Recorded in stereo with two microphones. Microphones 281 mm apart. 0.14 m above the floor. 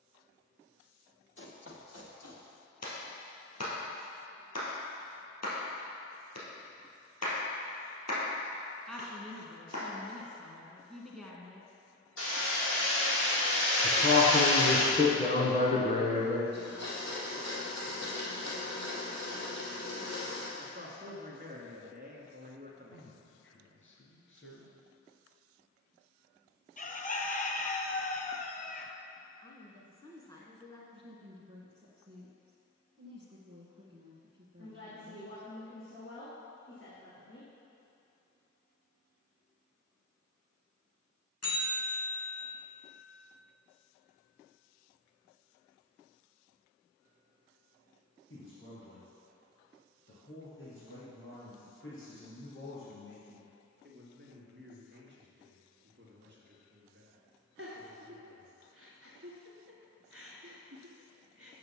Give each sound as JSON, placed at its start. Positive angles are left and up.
{"t": 1.4, "sound": "running footsteps", "side_deg": 45, "distance_m": 1.9}
{"t": 2.8, "sound": "a clap", "side_deg": 65, "distance_m": 2.5}
{"t": 8.9, "sound": "a woman speaking", "side_deg": 0, "distance_m": 1.3}
{"t": 12.2, "sound": "hammering", "side_deg": 50, "distance_m": 2.0}
{"t": 13.8, "sound": "a man speaking", "side_deg": 25, "distance_m": 1.4}
{"t": 16.5, "sound": "a blender", "side_deg": 75, "distance_m": 2.5}
{"t": 20.6, "sound": "a man speaking", "side_deg": -35, "distance_m": 1.3}
{"t": 22.9, "sound": "a man speaking", "side_deg": 45, "distance_m": 2.0}
{"t": 26.8, "sound": "a bird", "side_deg": 30, "distance_m": 0.8}
{"t": 29.4, "sound": "a woman speaking", "side_deg": 15, "distance_m": 1.1}
{"t": 30.9, "sound": "a woman speaking", "side_deg": -15, "distance_m": 1.6}
{"t": 34.6, "sound": "a woman speaking", "side_deg": 50, "distance_m": 2.5}
{"t": 41.4, "sound": "a bell", "side_deg": 60, "distance_m": 1.8}
{"t": 48.3, "sound": "a man speaking", "side_deg": 50, "distance_m": 2.5}
{"t": 53.8, "sound": "a man speaking", "side_deg": -40, "distance_m": 1.9}
{"t": 57.6, "sound": "a giggle", "side_deg": -50, "distance_m": 1.4}